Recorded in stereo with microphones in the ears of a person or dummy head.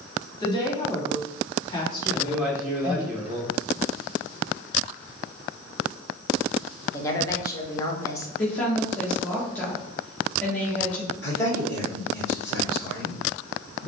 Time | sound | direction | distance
0.4 | a woman speaking | 35° left (ahead or behind) | 2.5 m
2.1 | a man speaking | 5° right (ahead or behind) | 1.1 m
6.9 | a woman speaking | 20° left (ahead or behind) | 1.1 m
8.4 | a woman speaking | 10° left (ahead or behind) | 1.2 m
11.2 | a man speaking | 20° left (ahead or behind) | 2 m